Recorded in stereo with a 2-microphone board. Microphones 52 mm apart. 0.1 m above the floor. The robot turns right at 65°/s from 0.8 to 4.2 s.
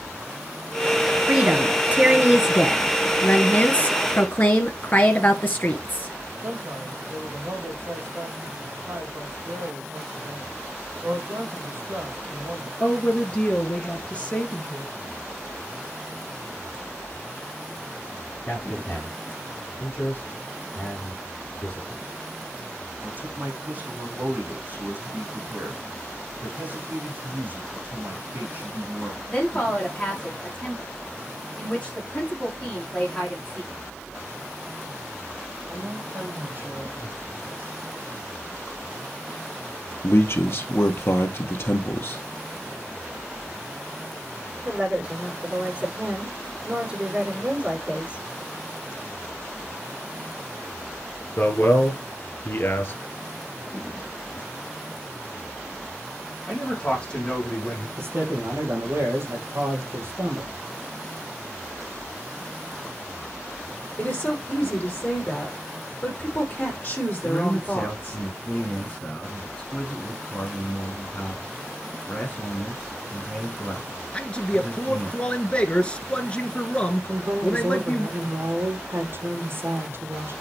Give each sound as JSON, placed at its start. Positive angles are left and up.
{"t": 1.3, "sound": "a woman speaking", "azimuth_deg": -100, "distance_m": 1.4}
{"t": 6.4, "sound": "a man speaking", "side_deg": -60, "distance_m": 4.0}
{"t": 12.8, "sound": "a woman speaking", "side_deg": 25, "distance_m": 2.0}
{"t": 18.5, "sound": "a man speaking", "side_deg": 35, "distance_m": 5.0}
{"t": 23.0, "sound": "a man speaking", "side_deg": -35, "distance_m": 5.5}
{"t": 29.3, "sound": "a woman speaking", "side_deg": 25, "distance_m": 6.0}
{"t": 35.7, "sound": "a woman speaking", "side_deg": -40, "distance_m": 4.5}
{"t": 40.0, "sound": "a man speaking", "side_deg": 50, "distance_m": 2.0}
{"t": 44.6, "sound": "a woman speaking", "side_deg": -20, "distance_m": 6.5}
{"t": 51.4, "sound": "a man speaking", "side_deg": 45, "distance_m": 1.7}
{"t": 56.5, "sound": "a man speaking", "side_deg": 20, "distance_m": 5.5}
{"t": 58.0, "sound": "a man speaking", "side_deg": -55, "distance_m": 3.5}
{"t": 64.0, "sound": "a woman speaking", "side_deg": 35, "distance_m": 4.5}
{"t": 67.2, "sound": "a man speaking", "side_deg": 30, "distance_m": 7.0}
{"t": 74.1, "sound": "a man speaking", "side_deg": 25, "distance_m": 1.4}
{"t": 77.1, "sound": "a woman speaking", "side_deg": -50, "distance_m": 4.0}